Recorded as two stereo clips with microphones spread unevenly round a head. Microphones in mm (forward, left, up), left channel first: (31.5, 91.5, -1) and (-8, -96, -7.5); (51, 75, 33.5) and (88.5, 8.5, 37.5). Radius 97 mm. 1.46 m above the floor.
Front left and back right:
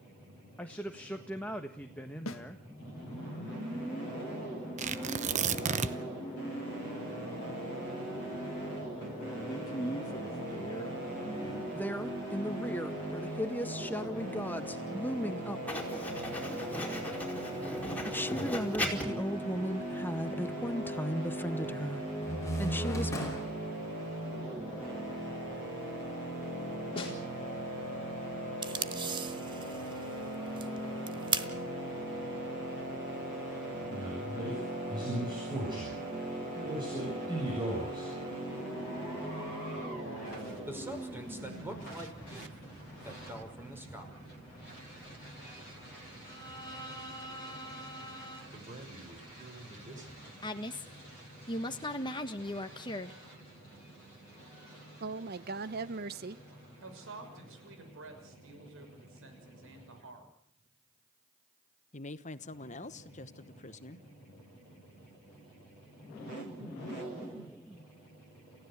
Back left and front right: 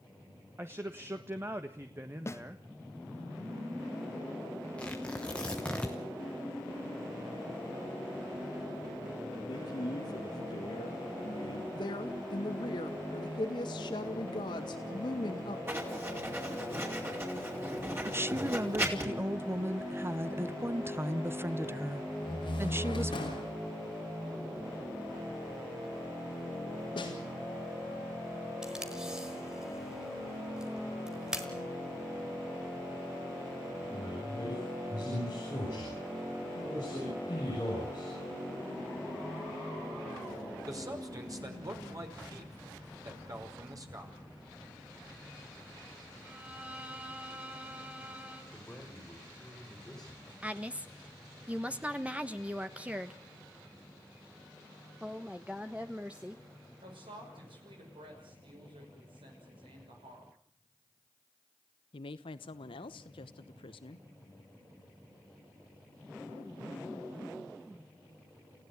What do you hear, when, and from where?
0.6 s a man speaking: 5° right, 1.5 m
2.3 s a snare drum: 65° left, 1.7 m
4.8 s tearing paper: 155° right, 0.9 m
9.5 s a man speaking: 150° left, 2 m
11.7 s a woman speaking: 160° left, 0.9 m
15.7 s writing: 5° right, 5 m
18.1 s a woman speaking: straight ahead, 1.1 m
22.2 s a door slam: 155° left, 5.5 m
26.9 s a snare drum: 140° left, 4.5 m
28.6 s tape being pulled: 125° right, 1.3 m
33.9 s a man speaking: 170° right, 7.5 m
40.7 s a man speaking: 20° right, 5.5 m
46.2 s a violin: 5° left, 5.5 m
48.5 s a man speaking: 155° right, 5.5 m
50.4 s a woman speaking: 10° left, 1.4 m
55.0 s a woman speaking: 145° right, 1.0 m
56.8 s a woman speaking: 85° right, 6 m
61.9 s a woman speaking: 135° left, 1.0 m